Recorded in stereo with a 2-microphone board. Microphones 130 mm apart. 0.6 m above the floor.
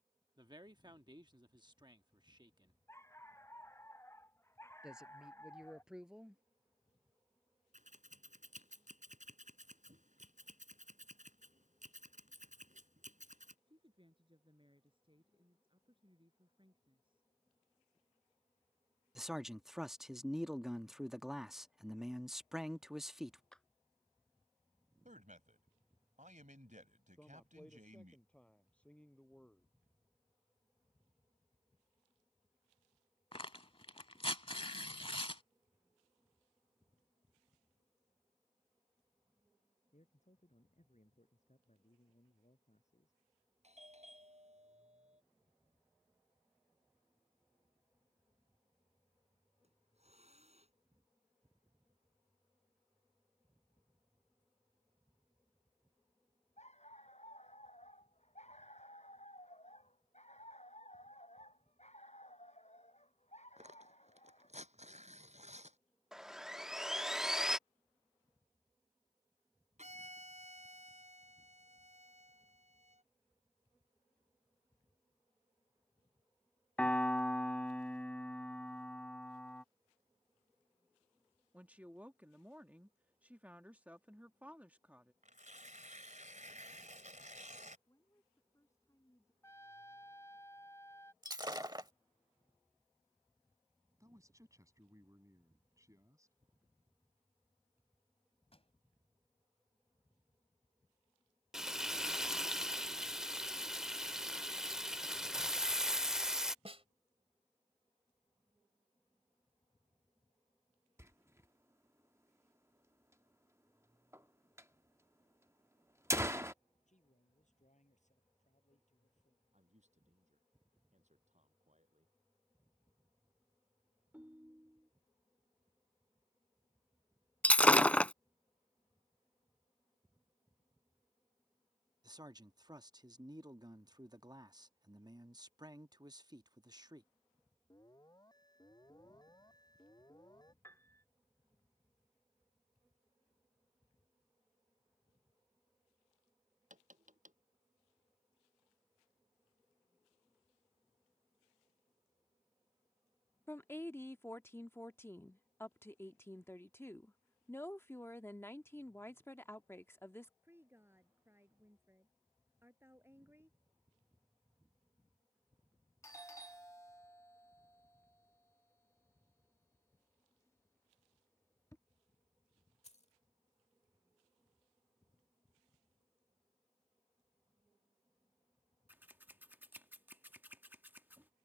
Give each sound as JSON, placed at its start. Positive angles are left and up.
{"t": 0.4, "sound": "a man speaking", "side_deg": -35}
{"t": 2.9, "sound": "a dog barking", "side_deg": 20}
{"t": 4.8, "sound": "a man speaking", "side_deg": -5}
{"t": 7.7, "sound": "scissors", "side_deg": -75}
{"t": 13.7, "sound": "a woman speaking", "side_deg": -40}
{"t": 19.1, "sound": "a man speaking", "side_deg": -5}
{"t": 23.5, "sound": "a clap", "side_deg": 5}
{"t": 25.1, "sound": "a man speaking", "side_deg": -75}
{"t": 27.2, "sound": "a man speaking", "side_deg": 10}
{"t": 33.3, "sound": "tearing paper", "side_deg": 45}
{"t": 39.9, "sound": "a man speaking", "side_deg": 65}
{"t": 43.6, "sound": "a doorbell", "side_deg": -55}
{"t": 49.6, "sound": "a hiss", "side_deg": -55}
{"t": 56.6, "sound": "a dog barking", "side_deg": 60}
{"t": 63.6, "sound": "tearing paper", "side_deg": -60}
{"t": 66.1, "sound": "sawing", "side_deg": -5}
{"t": 69.8, "sound": "a violin", "side_deg": -65}
{"t": 76.8, "sound": "a piano", "side_deg": 10}
{"t": 81.5, "sound": "a woman speaking", "side_deg": -10}
{"t": 85.2, "sound": "tearing paper", "side_deg": -75}
{"t": 87.9, "sound": "a woman speaking", "side_deg": 25}
{"t": 89.4, "sound": "a trumpet", "side_deg": 20}
{"t": 91.2, "sound": "breaking glass", "side_deg": -30}
{"t": 94.0, "sound": "a man speaking", "side_deg": -25}
{"t": 98.5, "sound": "a pop", "side_deg": 50}
{"t": 101.5, "sound": "frying", "side_deg": -5}
{"t": 106.7, "sound": "a snare drum", "side_deg": -50}
{"t": 111.0, "sound": "a door slam", "side_deg": -20}
{"t": 116.9, "sound": "a man speaking", "side_deg": 65}
{"t": 119.5, "sound": "a man speaking", "side_deg": -65}
{"t": 124.1, "sound": "a ringtone", "side_deg": -15}
{"t": 127.4, "sound": "breaking glass", "side_deg": 10}
{"t": 132.0, "sound": "a man speaking", "side_deg": -30}
{"t": 137.7, "sound": "an alarm", "side_deg": 30}
{"t": 140.6, "sound": "a piano", "side_deg": 20}
{"t": 146.7, "sound": "tapping", "side_deg": -80}
{"t": 153.5, "sound": "a woman speaking", "side_deg": 20}
{"t": 160.4, "sound": "a woman speaking", "side_deg": -20}
{"t": 166.0, "sound": "a doorbell", "side_deg": 20}
{"t": 172.8, "sound": "keys jangling", "side_deg": 55}
{"t": 178.9, "sound": "scissors", "side_deg": -15}